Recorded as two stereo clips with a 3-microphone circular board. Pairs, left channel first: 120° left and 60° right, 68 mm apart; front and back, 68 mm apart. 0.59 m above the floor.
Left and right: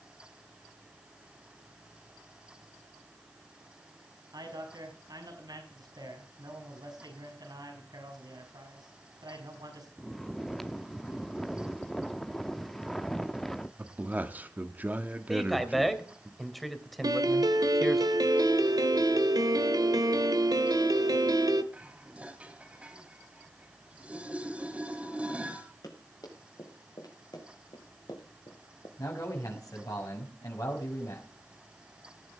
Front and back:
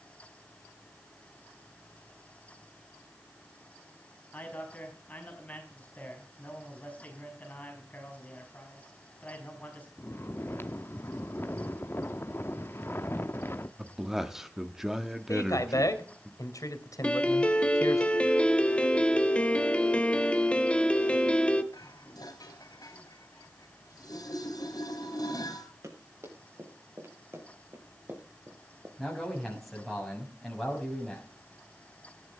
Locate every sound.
4.3 s a man speaking: 65° right, 4 m
10.0 s snoring: 35° left, 0.7 m
13.8 s a man speaking: 100° right, 1.1 m
15.3 s a man speaking: 30° left, 2.5 m
17.0 s a piano: 70° right, 1.3 m
21.7 s dishes clattering: 10° left, 2.5 m
25.8 s running footsteps: 140° left, 7 m; by 28.9 s 115° left, 3 m
29.0 s a man speaking: 90° left, 5 m